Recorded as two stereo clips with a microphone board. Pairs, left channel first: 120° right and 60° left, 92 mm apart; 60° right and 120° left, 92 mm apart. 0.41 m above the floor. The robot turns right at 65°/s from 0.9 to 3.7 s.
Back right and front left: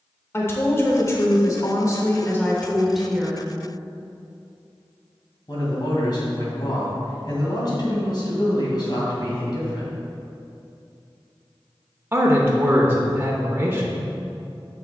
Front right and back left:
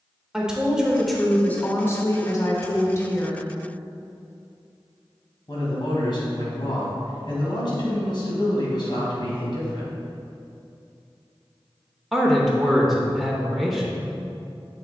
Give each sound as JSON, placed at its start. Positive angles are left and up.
{"t": 0.3, "sound": "a woman speaking", "azimuth_deg": -160, "distance_m": 1.1}
{"t": 5.5, "sound": "a man speaking", "azimuth_deg": -90, "distance_m": 2.0}
{"t": 12.1, "sound": "a man speaking", "azimuth_deg": 35, "distance_m": 0.8}